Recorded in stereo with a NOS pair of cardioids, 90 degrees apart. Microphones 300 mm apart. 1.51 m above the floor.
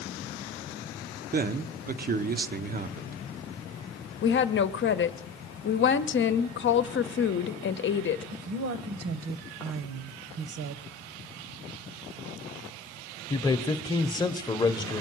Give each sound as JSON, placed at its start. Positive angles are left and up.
{"t": 1.3, "sound": "a man speaking", "azimuth_deg": -30, "distance_m": 0.8}
{"t": 4.2, "sound": "a woman speaking", "azimuth_deg": 45, "distance_m": 1.0}
{"t": 8.3, "sound": "a woman speaking", "azimuth_deg": -55, "distance_m": 1.4}
{"t": 13.3, "sound": "a man speaking", "azimuth_deg": 15, "distance_m": 1.1}